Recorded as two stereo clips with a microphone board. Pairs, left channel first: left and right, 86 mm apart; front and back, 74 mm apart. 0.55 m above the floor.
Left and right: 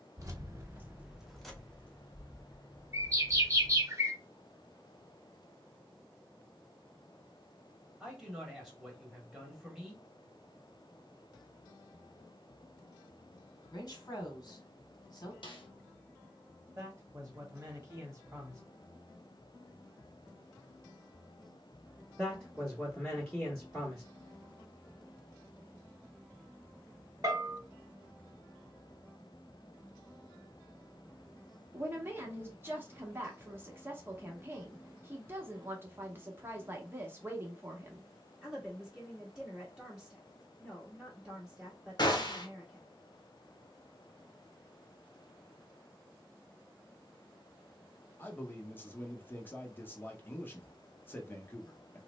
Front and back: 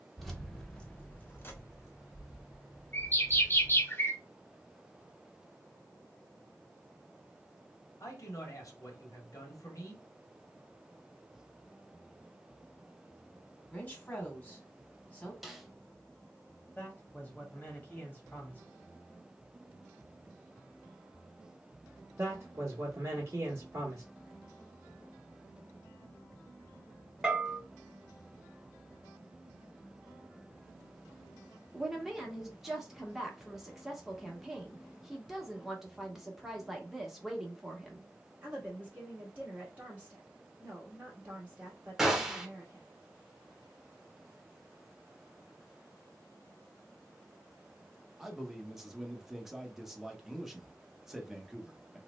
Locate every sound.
0.2 s keys jangling: 95° right, 0.8 m; by 3.9 s 45° left, 1.6 m
2.9 s a bird: 50° right, 0.8 m
8.0 s a man speaking: 5° right, 1.5 m
13.7 s a woman speaking: 65° left, 1.4 m
15.4 s a snare drum: 90° left, 0.9 m
16.8 s a man speaking: 45° right, 1.3 m
22.2 s a man speaking: 160° left, 1.0 m
27.2 s a bell: 105° right, 1.4 m
31.7 s a woman speaking: 100° right, 0.9 m
38.4 s a woman speaking: 170° right, 1.1 m
42.0 s a gunshot: 95° left, 0.8 m
48.2 s a man speaking: 100° left, 0.7 m